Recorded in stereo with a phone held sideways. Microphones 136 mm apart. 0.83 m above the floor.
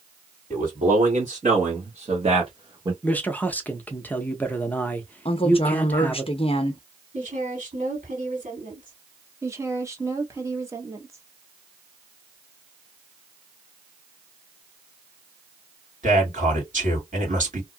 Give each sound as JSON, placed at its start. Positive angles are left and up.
{"t": 0.5, "sound": "a man speaking", "side_deg": -70, "distance_m": 2.0}
{"t": 3.0, "sound": "a man speaking", "side_deg": 10, "distance_m": 0.6}
{"t": 5.2, "sound": "a woman speaking", "side_deg": 45, "distance_m": 0.5}
{"t": 7.1, "sound": "a woman speaking", "side_deg": -70, "distance_m": 2.5}
{"t": 9.4, "sound": "a woman speaking", "side_deg": -20, "distance_m": 0.8}
{"t": 16.0, "sound": "a man speaking", "side_deg": -70, "distance_m": 2.0}